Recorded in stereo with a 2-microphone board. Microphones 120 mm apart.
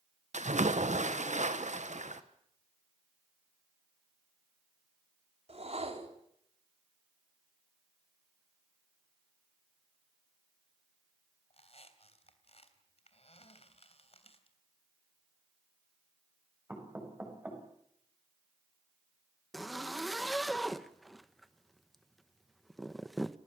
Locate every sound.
0.3 s a splash: 85° right, 1.8 m
5.5 s a whoosh: 60° right (ahead or behind), 3.5 m
11.5 s a squeak: 60° left (ahead or behind), 3 m
16.7 s knocking: 15° right (ahead or behind), 7 m
19.5 s a zipper: centre (ahead or behind), 1.1 m